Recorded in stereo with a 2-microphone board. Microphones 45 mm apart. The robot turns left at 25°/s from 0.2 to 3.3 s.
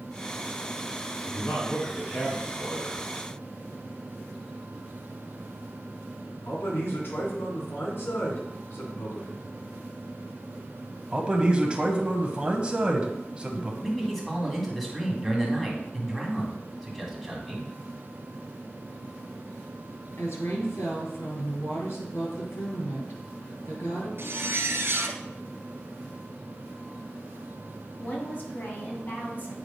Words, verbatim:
You're not looking at the cabin player. I'll bet he's a trifle on the fine side, said the publican. I'll bet he's a trifle on the fine side, said the publican. Maybe he's fallen into the stream during the night and drowned, suggested Chunky. As rain fell from the waters above the firmament, the god of... One was gray and bowed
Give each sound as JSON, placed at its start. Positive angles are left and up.
{"t": 1.2, "sound": "a man speaking", "azimuth_deg": 135, "distance_m": 2.0}
{"t": 6.5, "sound": "a man speaking", "side_deg": 55, "distance_m": 2.5}
{"t": 11.1, "sound": "a man speaking", "side_deg": -25, "distance_m": 1.1}
{"t": 13.8, "sound": "a man speaking", "side_deg": 5, "distance_m": 2.0}
{"t": 20.2, "sound": "a woman speaking", "side_deg": 75, "distance_m": 3.5}
{"t": 24.2, "sound": "a zipper", "side_deg": -65, "distance_m": 1.0}
{"t": 28.0, "sound": "a woman speaking", "side_deg": 45, "distance_m": 2.0}